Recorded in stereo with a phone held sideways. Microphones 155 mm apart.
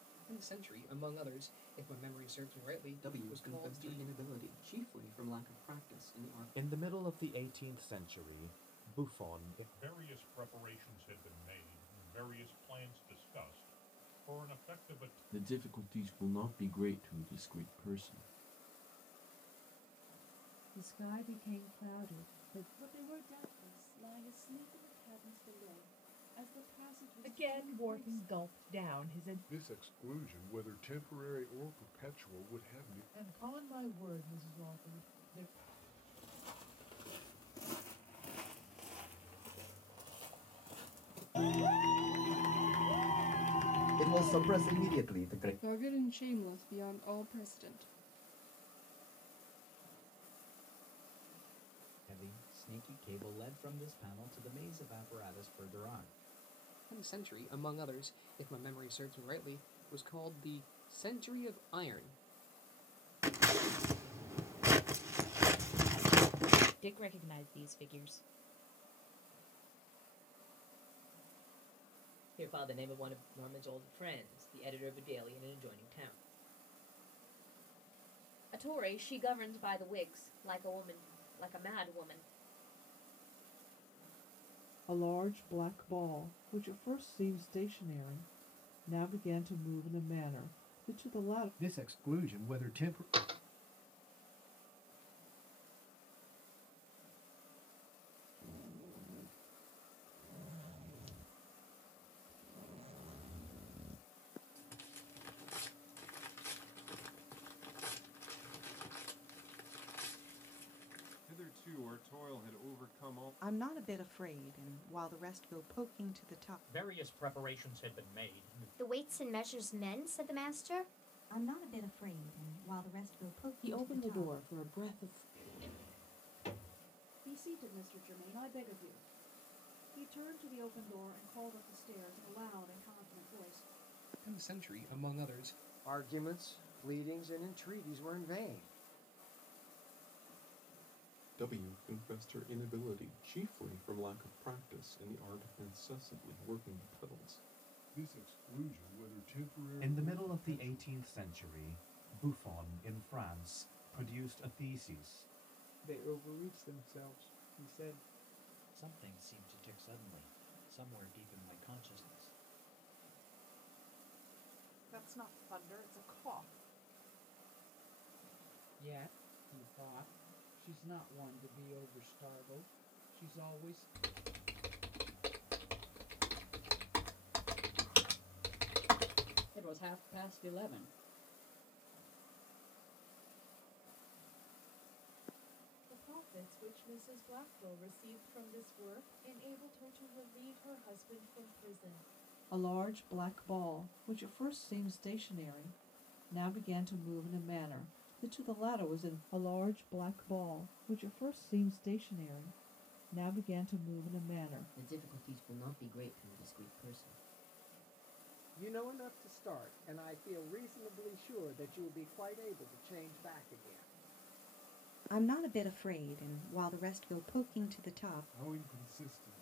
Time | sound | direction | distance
0.3 | a man speaking | 45° right (ahead or behind) | 1.7 m
3.0 | a man speaking | 25° right (ahead or behind) | 1.7 m
6.5 | a man speaking | 35° right (ahead or behind) | 0.6 m
9.7 | a man speaking | 45° right (ahead or behind) | 2 m
15.3 | a man speaking | 5° left (ahead or behind) | 1.3 m
20.8 | a woman speaking | 75° left (ahead or behind) | 1.0 m
22.8 | a woman speaking | 45° right (ahead or behind) | 1.1 m
27.2 | a woman speaking | 55° right (ahead or behind) | 0.7 m
29.5 | a man speaking | 10° left (ahead or behind) | 0.9 m
33.1 | a woman speaking | 25° right (ahead or behind) | 2 m
35.5 | footsteps | 45° left (ahead or behind) | 2 m
41.4 | a clap | 50° left (ahead or behind) | 0.7 m
44.0 | a man speaking | 20° left (ahead or behind) | 1.5 m
45.6 | a woman speaking | 65° left (ahead or behind) | 0.8 m
52.1 | a man speaking | 30° right (ahead or behind) | 1.9 m
56.9 | a man speaking | 30° left (ahead or behind) | 0.7 m
63.2 | scissors | 20° right (ahead or behind) | 0.6 m
66.8 | a woman speaking | 45° left (ahead or behind) | 0.8 m
72.4 | a man speaking | 45° right (ahead or behind) | 1.5 m
78.5 | a woman speaking | 55° left (ahead or behind) | 1.4 m
84.9 | a woman speaking | 50° left (ahead or behind) | 0.7 m
91.6 | a man speaking | 10° right (ahead or behind) | 1.0 m
93.1 | a door slam | 35° right (ahead or behind) | 0.5 m
98.4 | a zipper | 40° right (ahead or behind) | 0.7 m
104.5 | tearing paper | 15° left (ahead or behind) | 1.0 m
111.3 | a man speaking | 5° left (ahead or behind) | 1.3 m
113.4 | a woman speaking | centre (ahead or behind) | 0.9 m
116.7 | a man speaking | 25° left (ahead or behind) | 1.5 m
118.8 | a woman speaking | centre (ahead or behind) | 1.2 m
121.3 | a woman speaking | 35° left (ahead or behind) | 1.8 m
123.6 | a woman speaking | 30° left (ahead or behind) | 1.1 m
125.3 | a drawer | 40° left (ahead or behind) | 1.7 m
127.2 | a woman speaking | 35° right (ahead or behind) | 1.4 m
134.2 | a man speaking | 70° right (ahead or behind) | 0.9 m
135.8 | a man speaking | 25° left (ahead or behind) | 0.9 m
141.4 | a man speaking | 30° right (ahead or behind) | 1.9 m
147.9 | a man speaking | 50° left (ahead or behind) | 1.9 m
149.8 | a man speaking | 25° right (ahead or behind) | 2 m
155.8 | a woman speaking | 65° left (ahead or behind) | 1.0 m
158.8 | a man speaking | 45° right (ahead or behind) | 1.2 m
164.9 | a woman speaking | 15° right (ahead or behind) | 1.3 m
168.8 | a woman speaking | 75° right (ahead or behind) | 1.0 m
173.9 | typing on a keyboard | 15° right (ahead or behind) | 1.2 m
179.6 | a man speaking | 35° left (ahead or behind) | 1.1 m
185.9 | a woman speaking | 35° right (ahead or behind) | 2.0 m
192.5 | a woman speaking | 35° left (ahead or behind) | 1.3 m
199.3 | a woman speaking | 50° left (ahead or behind) | 0.6 m
204.8 | a man speaking | 65° left (ahead or behind) | 1.7 m
208.6 | a woman speaking | 15° left (ahead or behind) | 0.9 m
215.1 | a woman speaking | 65° left (ahead or behind) | 0.8 m
218.3 | a man speaking | 10° left (ahead or behind) | 1.5 m